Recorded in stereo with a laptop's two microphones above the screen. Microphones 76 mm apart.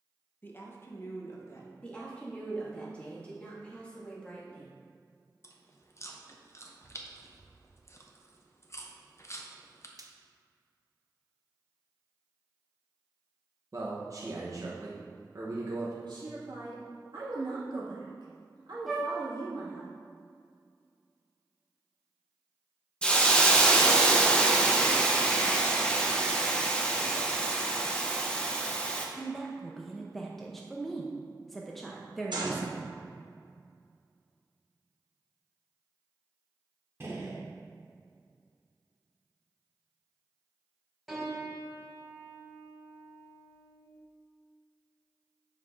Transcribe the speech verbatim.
The afternoon of that The afternoon of that day did not pass away brightly. Well, she added sharply, are we to go up? She replied, I will not go back. I will follow you, my husband. And that will be an advantage for me, said the child very easily.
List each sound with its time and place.
0.4 s a woman speaking: 25° left (ahead or behind), 1.0 m; by 1.7 s 40° left (ahead or behind), 1.6 m
1.8 s a woman speaking: 15° left (ahead or behind), 1.9 m
5.4 s chewing: 40° left (ahead or behind), 0.7 m
10.0 s frying: 50° right (ahead or behind), 0.6 m
13.7 s a man speaking: 45° right (ahead or behind), 0.9 m
16.0 s a woman speaking: 70° right (ahead or behind), 1.9 m
18.9 s a flute: centre (ahead or behind), 2.0 m
23.0 s a hiss: 15° left (ahead or behind), 0.7 m
29.2 s a woman speaking: centre (ahead or behind), 0.7 m
32.3 s a gunshot: 80° right, 1.2 m
37.0 s a gunshot: 35° right (ahead or behind), 1.0 m
41.1 s a piano: centre (ahead or behind), 1.8 m